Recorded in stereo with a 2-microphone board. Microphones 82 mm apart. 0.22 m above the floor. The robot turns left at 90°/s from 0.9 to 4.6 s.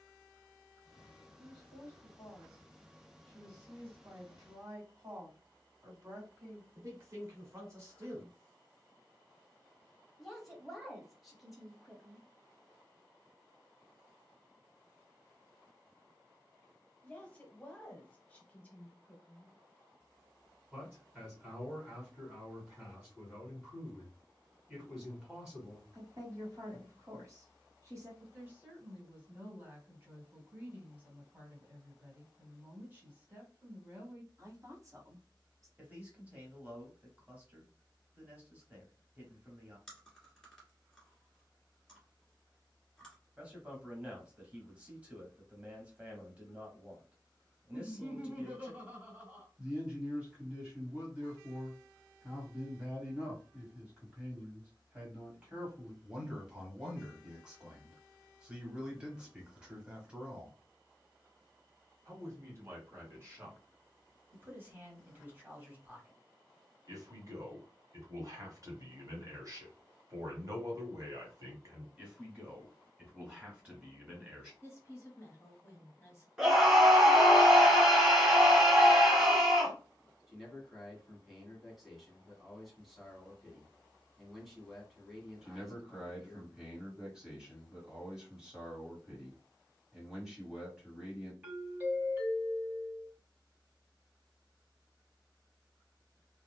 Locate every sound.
1.4 s a woman speaking: centre (ahead or behind), 2 m; by 6.7 s 40° right (ahead or behind), 2 m
6.8 s a man speaking: 35° right (ahead or behind), 1.6 m
10.2 s a woman speaking: centre (ahead or behind), 1.4 m
17.0 s a woman speaking: 20° left (ahead or behind), 0.9 m
20.7 s a man speaking: 5° right (ahead or behind), 1.7 m
25.9 s a woman speaking: 35° right (ahead or behind), 1.2 m
28.2 s a woman speaking: 25° right (ahead or behind), 1.6 m
34.4 s a woman speaking: 40° right (ahead or behind), 1.3 m
35.8 s a man speaking: 20° right (ahead or behind), 1.0 m
39.9 s chewing: 5° left (ahead or behind), 1.3 m
43.4 s a man speaking: 15° right (ahead or behind), 1.0 m
47.7 s laughter: 15° right (ahead or behind), 1.0 m
49.6 s a man speaking: 15° right (ahead or behind), 1.6 m
56.0 s a man speaking: 10° right (ahead or behind), 1.0 m
62.0 s a man speaking: 35° right (ahead or behind), 1.7 m
64.3 s a man speaking: 20° right (ahead or behind), 1.2 m
66.9 s a man speaking: 40° right (ahead or behind), 1.3 m
72.0 s a man speaking: 15° right (ahead or behind), 1.3 m
74.6 s a woman speaking: 30° left (ahead or behind), 1.4 m
76.4 s a scream: 10° right (ahead or behind), 1.6 m
80.3 s a man speaking: centre (ahead or behind), 1.4 m
85.4 s a man speaking: 10° right (ahead or behind), 1.5 m
91.4 s a doorbell: 20° right (ahead or behind), 1.5 m